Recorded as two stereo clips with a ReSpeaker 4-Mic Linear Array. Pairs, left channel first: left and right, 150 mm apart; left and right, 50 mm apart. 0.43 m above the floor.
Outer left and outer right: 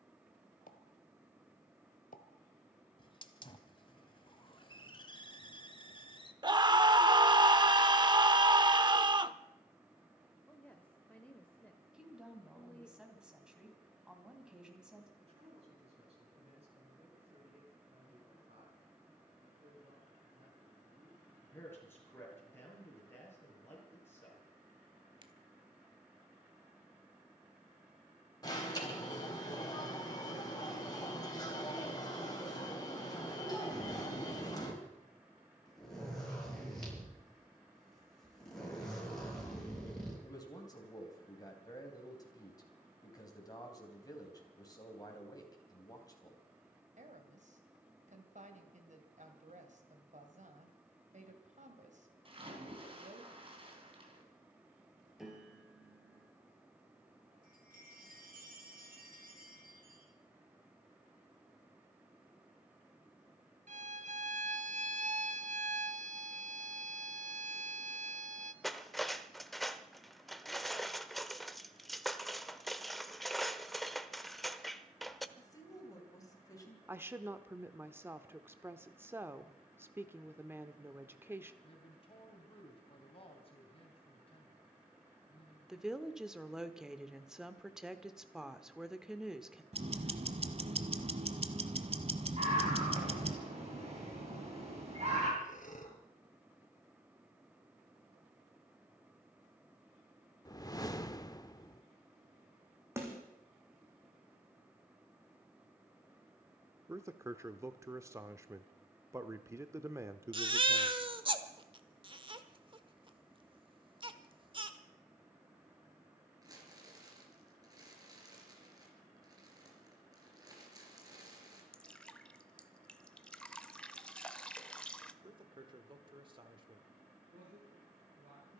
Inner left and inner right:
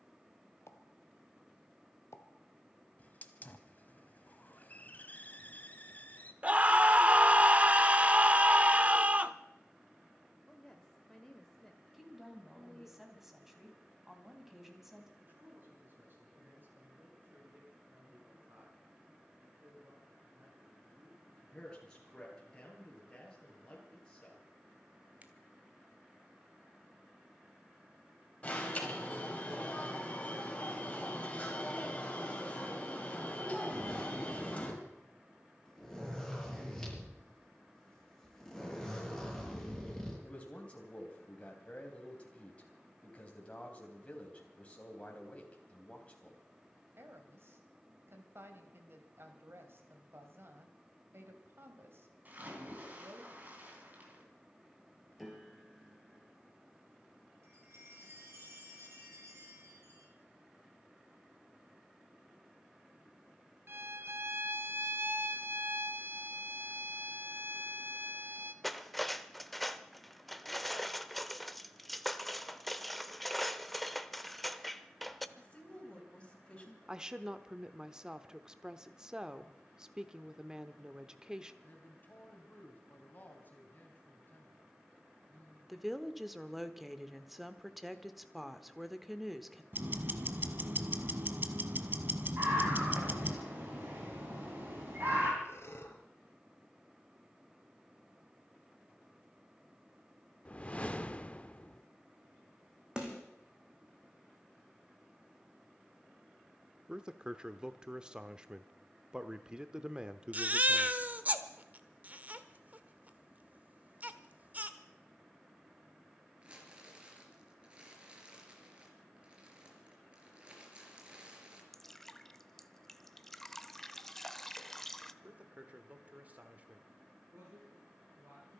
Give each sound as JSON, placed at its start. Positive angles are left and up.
{"t": 0.7, "sound": "a pop", "side_deg": 60, "distance_m": 1.2}
{"t": 3.0, "sound": "a hiss", "side_deg": 35, "distance_m": 1.1}
{"t": 6.4, "sound": "a scream", "side_deg": -30, "distance_m": 0.8}
{"t": 10.5, "sound": "a woman speaking", "side_deg": 10, "distance_m": 1.3}
{"t": 11.9, "sound": "a woman speaking", "side_deg": -5, "distance_m": 3.0}
{"t": 15.2, "sound": "a man speaking", "side_deg": -40, "distance_m": 6.5}
{"t": 21.3, "sound": "a man speaking", "side_deg": 15, "distance_m": 7.5}
{"t": 25.2, "sound": "a finger snap", "side_deg": -35, "distance_m": 1.4}
{"t": 28.4, "sound": "an alarm", "side_deg": 25, "distance_m": 4.0}
{"t": 33.7, "sound": "a zipper", "side_deg": 5, "distance_m": 8.5}
{"t": 40.2, "sound": "a man speaking", "side_deg": 25, "distance_m": 3.5}
{"t": 47.0, "sound": "a woman speaking", "side_deg": -55, "distance_m": 3.0}
{"t": 52.2, "sound": "a splash", "side_deg": -35, "distance_m": 3.5}
{"t": 55.2, "sound": "a piano", "side_deg": -5, "distance_m": 3.5}
{"t": 57.4, "sound": "a chime", "side_deg": -70, "distance_m": 7.0}
{"t": 63.7, "sound": "a violin", "side_deg": -50, "distance_m": 0.8}
{"t": 68.6, "sound": "cutlery clinking", "side_deg": 0, "distance_m": 0.8}
{"t": 75.4, "sound": "a woman speaking", "side_deg": 25, "distance_m": 3.5}
{"t": 76.9, "sound": "a woman speaking", "side_deg": -15, "distance_m": 0.9}
{"t": 81.6, "sound": "a man speaking", "side_deg": 40, "distance_m": 3.0}
{"t": 85.7, "sound": "a woman speaking", "side_deg": -5, "distance_m": 1.0}
{"t": 89.7, "sound": "ticking", "side_deg": -45, "distance_m": 1.0}
{"t": 92.4, "sound": "a scream", "side_deg": -45, "distance_m": 4.0}
{"t": 95.4, "sound": "breathing", "side_deg": 55, "distance_m": 2.5}
{"t": 100.5, "sound": "a whoosh", "side_deg": 25, "distance_m": 0.7}
{"t": 103.0, "sound": "a snare drum", "side_deg": -20, "distance_m": 3.5}
{"t": 106.9, "sound": "a man speaking", "side_deg": -20, "distance_m": 0.8}
{"t": 110.3, "sound": "a baby crying", "side_deg": -35, "distance_m": 1.0}
{"t": 116.4, "sound": "crumpling", "side_deg": -25, "distance_m": 3.5}
{"t": 121.7, "sound": "dripping", "side_deg": 5, "distance_m": 0.8}
{"t": 125.2, "sound": "a man speaking", "side_deg": -30, "distance_m": 1.5}
{"t": 127.3, "sound": "a man speaking", "side_deg": -55, "distance_m": 7.0}